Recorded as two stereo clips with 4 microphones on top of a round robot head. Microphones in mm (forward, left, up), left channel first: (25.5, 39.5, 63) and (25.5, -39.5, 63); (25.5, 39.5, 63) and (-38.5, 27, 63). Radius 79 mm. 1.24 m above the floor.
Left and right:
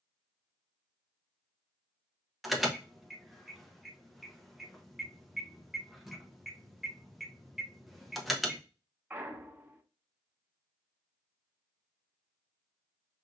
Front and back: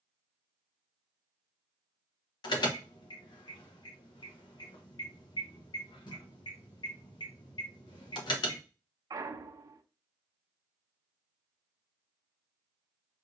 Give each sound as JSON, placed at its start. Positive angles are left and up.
{"t": 2.4, "sound": "an alarm", "azimuth_deg": 0, "distance_m": 0.9}
{"t": 9.1, "sound": "a clunk", "azimuth_deg": -155, "distance_m": 0.7}